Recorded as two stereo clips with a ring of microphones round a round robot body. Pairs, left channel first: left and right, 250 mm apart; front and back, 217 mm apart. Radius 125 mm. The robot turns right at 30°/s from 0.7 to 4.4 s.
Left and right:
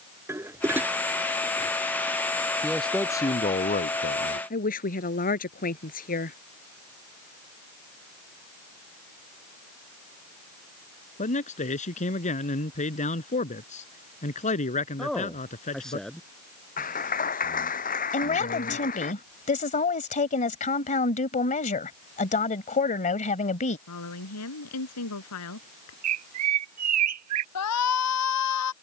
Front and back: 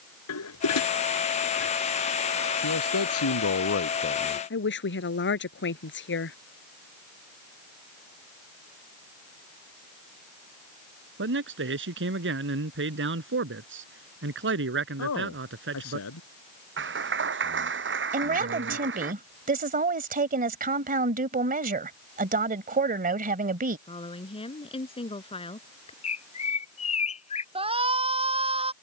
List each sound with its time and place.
0.3 s dishes clattering: 10° right; by 1.7 s 20° left
2.6 s a man speaking: 5° right; by 4.4 s 50° left
4.5 s a woman speaking: 30° left
11.2 s a man speaking: 150° left
15.0 s a man speaking: straight ahead
16.8 s a clap: 150° left
18.1 s a woman speaking: 145° left
23.9 s a woman speaking: 65° left
26.0 s a bird: 65° right
27.6 s a shout: 115° left